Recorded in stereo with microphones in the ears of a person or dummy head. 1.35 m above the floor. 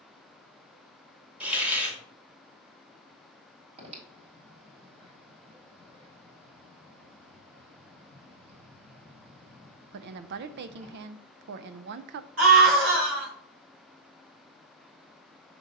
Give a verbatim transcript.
Put in a buttered baking pan, pour in one cup. Ah!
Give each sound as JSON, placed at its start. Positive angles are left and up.
{"t": 1.4, "sound": "a hiss", "side_deg": -5, "distance_m": 2.0}
{"t": 3.8, "sound": "breathing", "side_deg": -35, "distance_m": 2.5}
{"t": 9.9, "sound": "a woman speaking", "side_deg": -55, "distance_m": 0.5}
{"t": 12.4, "sound": "a scream", "side_deg": -80, "distance_m": 4.0}